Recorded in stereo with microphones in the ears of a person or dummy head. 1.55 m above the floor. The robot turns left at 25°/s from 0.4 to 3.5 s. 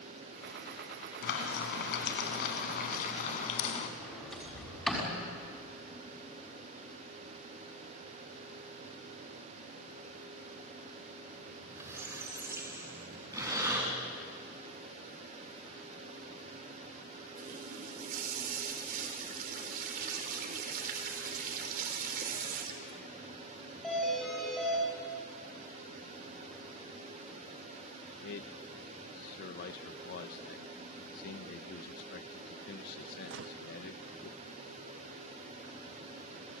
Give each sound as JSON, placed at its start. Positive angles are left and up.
{"t": 1.2, "sound": "frying", "side_deg": 65, "distance_m": 3.5}
{"t": 4.0, "sound": "a sliding door", "side_deg": 5, "distance_m": 6.0}
{"t": 11.5, "sound": "a squeak", "side_deg": -15, "distance_m": 2.5}
{"t": 13.3, "sound": "breathing", "side_deg": -20, "distance_m": 4.5}
{"t": 17.4, "sound": "a running tap", "side_deg": -55, "distance_m": 3.5}
{"t": 23.8, "sound": "a doorbell", "side_deg": 0, "distance_m": 9.0}
{"t": 28.2, "sound": "a man speaking", "side_deg": 65, "distance_m": 1.1}
{"t": 33.3, "sound": "a gunshot", "side_deg": -85, "distance_m": 1.3}